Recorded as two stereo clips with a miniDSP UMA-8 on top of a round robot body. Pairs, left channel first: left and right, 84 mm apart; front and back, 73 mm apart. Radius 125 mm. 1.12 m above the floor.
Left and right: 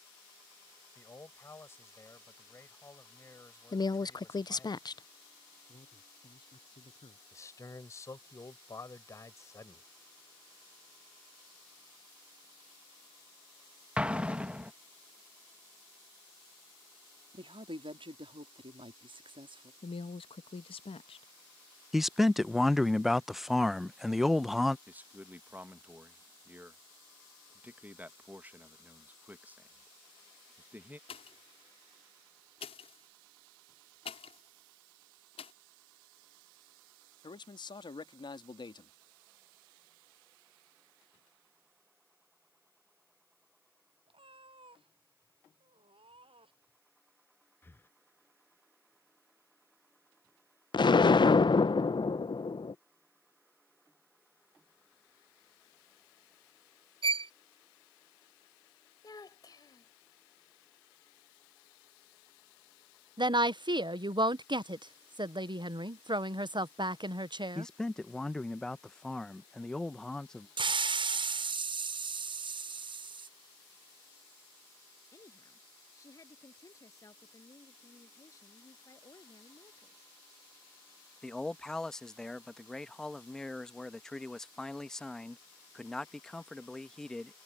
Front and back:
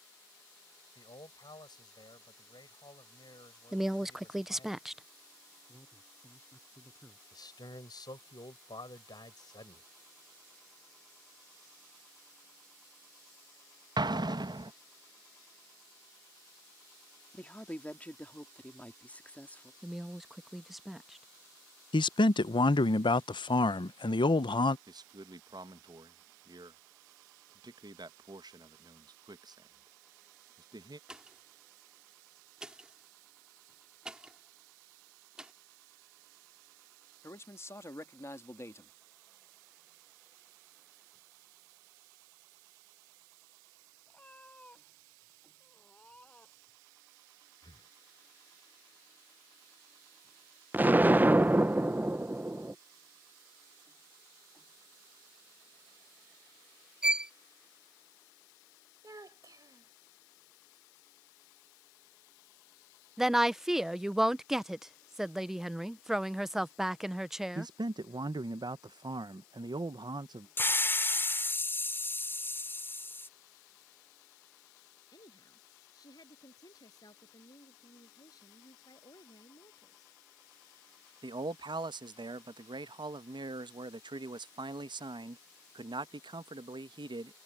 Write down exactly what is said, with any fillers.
The old palace is there, but the Great Hall of Mirrors... The meal was quickly dispatched. The stern, sulky old father died suddenly. They hardly ventured to hope that he might be successful. The meal was quickly dispatched. He spent it wandering about the farm and the old haunt. This goodly promontory, here, particularly that portion of it known as quicksand. If the hit... Herenchman sought a recognizable datum. Then I fear you won't get it, said Lady Henry, throwing herself back in her chair. He spent it wandering about the farm and the old haunts of... Anyhow, she had to content herself with the means of communication used by ordinary mortals. The old palace is there, but the Great Hall of Mirrors where the treaty was finally signed could not be comfortably heated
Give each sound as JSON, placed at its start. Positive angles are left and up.
{"t": 0.9, "sound": "a man speaking", "azimuth_deg": 30}
{"t": 3.7, "sound": "a woman speaking", "azimuth_deg": 95}
{"t": 5.7, "sound": "a man speaking", "azimuth_deg": 60}
{"t": 7.3, "sound": "a man speaking", "azimuth_deg": 35}
{"t": 14.0, "sound": "an explosion", "azimuth_deg": -165}
{"t": 17.3, "sound": "a woman speaking", "azimuth_deg": -70}
{"t": 19.8, "sound": "a woman speaking", "azimuth_deg": 90}
{"t": 21.9, "sound": "a man speaking", "azimuth_deg": -5}
{"t": 24.9, "sound": "a man speaking", "azimuth_deg": -160}
{"t": 31.1, "sound": "a pop", "azimuth_deg": 100}
{"t": 37.2, "sound": "a man speaking", "azimuth_deg": 55}
{"t": 44.1, "sound": "a cat meowing", "azimuth_deg": -75}
{"t": 47.6, "sound": "breathing", "azimuth_deg": 25}
{"t": 50.7, "sound": "an explosion", "azimuth_deg": 115}
{"t": 57.0, "sound": "a violin", "azimuth_deg": -100}
{"t": 59.0, "sound": "a child speaking", "azimuth_deg": 135}
{"t": 63.2, "sound": "a woman speaking", "azimuth_deg": -95}
{"t": 67.5, "sound": "a man speaking", "azimuth_deg": 170}
{"t": 70.6, "sound": "a hiss", "azimuth_deg": -60}
{"t": 75.1, "sound": "a woman speaking", "azimuth_deg": 35}
{"t": 81.2, "sound": "a man speaking", "azimuth_deg": 175}